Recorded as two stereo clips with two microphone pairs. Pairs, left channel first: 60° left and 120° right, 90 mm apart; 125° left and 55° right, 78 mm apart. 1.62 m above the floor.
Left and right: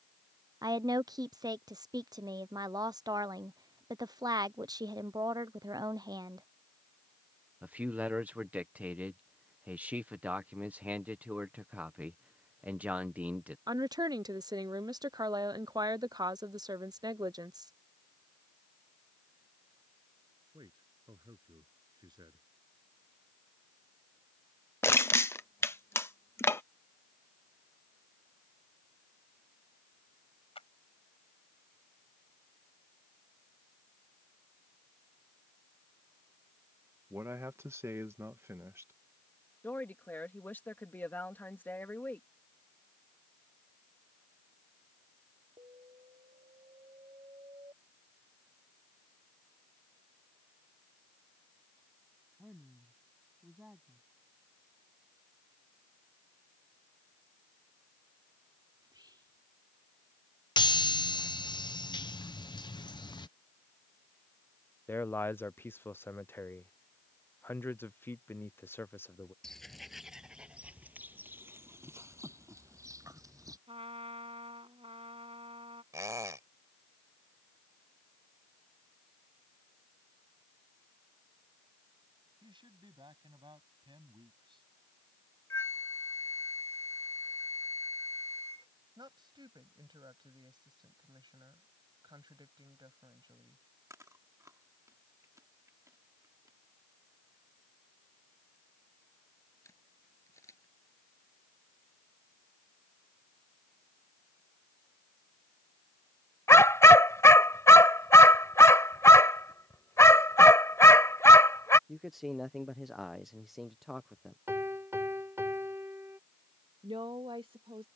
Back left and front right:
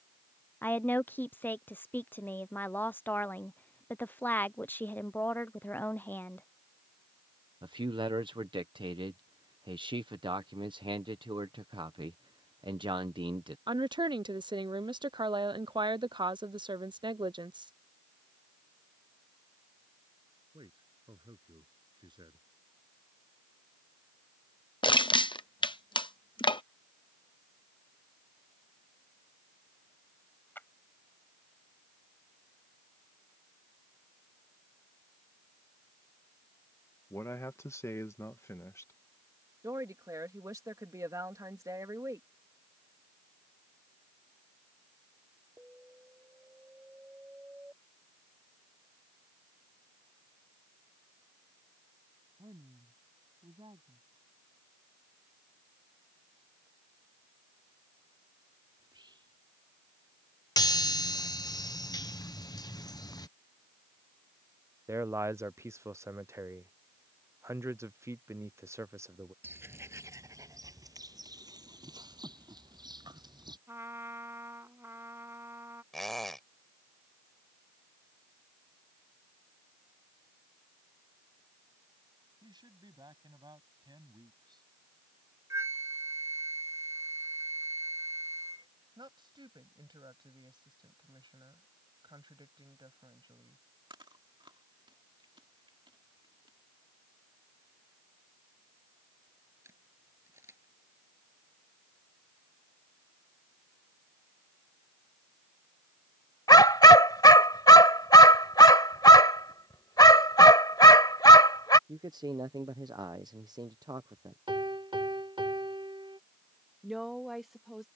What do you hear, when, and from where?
0.6 s a woman speaking: 165° right
7.6 s a man speaking: 45° right
13.7 s a woman speaking: 75° right
20.5 s a man speaking: 80° right
24.8 s crushing: 120° left
30.6 s a clap: 55° left
37.1 s a man speaking: straight behind
39.6 s a woman speaking: 10° right
45.6 s an alarm: 125° right
52.4 s a woman speaking: 40° right
58.8 s whispering: 75° right
60.6 s a chime: 90° left
64.9 s a man speaking: 5° right
69.4 s footsteps: 20° right; by 73.6 s 70° right
73.7 s a trumpet: 115° right
75.9 s a squeak: 150° right
82.4 s a man speaking: 85° right
85.5 s a flute: 5° right
89.0 s a woman speaking: 80° right
93.9 s chewing: 65° right
99.6 s a camera shutter: straight ahead
106.5 s a dog barking: 110° left
111.9 s a man speaking: 30° right
114.5 s a piano: 55° right
116.8 s a woman speaking: 145° right